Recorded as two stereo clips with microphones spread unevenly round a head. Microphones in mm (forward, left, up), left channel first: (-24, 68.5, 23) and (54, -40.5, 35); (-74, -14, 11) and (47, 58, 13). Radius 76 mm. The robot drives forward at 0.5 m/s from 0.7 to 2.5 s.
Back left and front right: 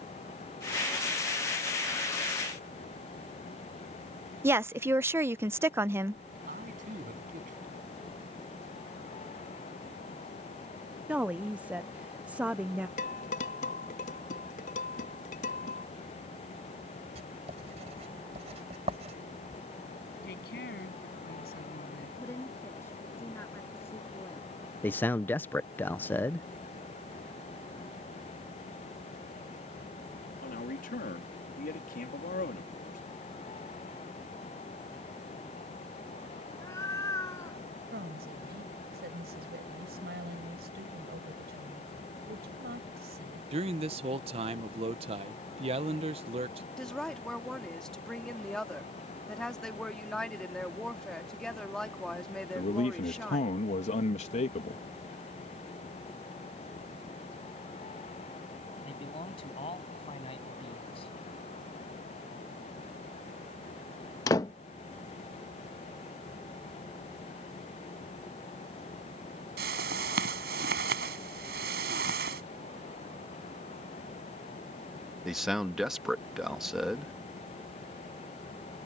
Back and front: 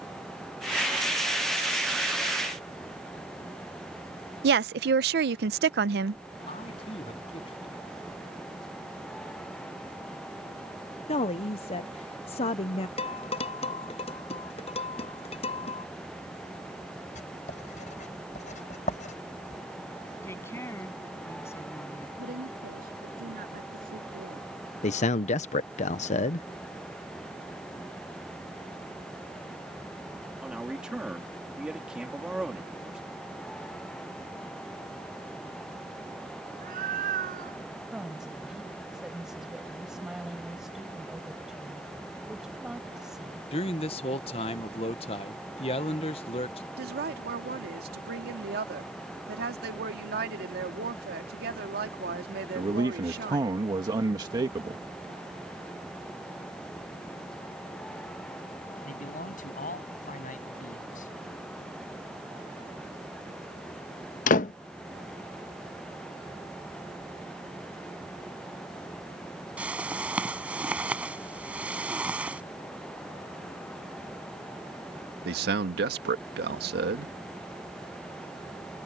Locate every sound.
4.4 s a woman speaking: 20° left
6.5 s a man speaking: 90° right
11.1 s a woman speaking: 135° right
13.0 s dishes clattering: 165° left
17.1 s writing: 105° right
20.2 s a woman speaking: 140° left
22.2 s a woman speaking: 55° left
24.8 s a man speaking: 165° right
30.4 s a man speaking: 115° left
36.5 s a cat meowing: 55° left
37.9 s a woman speaking: 55° right
43.5 s a man speaking: 100° right
46.8 s a woman speaking: 40° left
52.5 s a man speaking: 90° left
58.9 s a man speaking: straight behind
64.3 s a door slam: 165° right
69.6 s a whoosh: 50° right
75.2 s a man speaking: 35° left